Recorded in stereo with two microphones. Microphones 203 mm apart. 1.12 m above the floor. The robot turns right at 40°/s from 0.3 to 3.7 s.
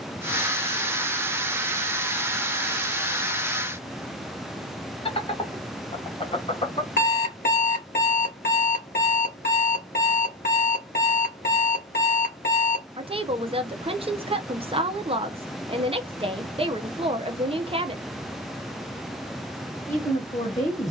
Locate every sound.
5.0 s laughter: 30° left (ahead or behind), 0.7 m
7.0 s an alarm clock: 60° left (ahead or behind), 1.1 m
13.0 s a woman speaking: 30° right (ahead or behind), 0.5 m
19.9 s a woman speaking: 35° left (ahead or behind), 1.3 m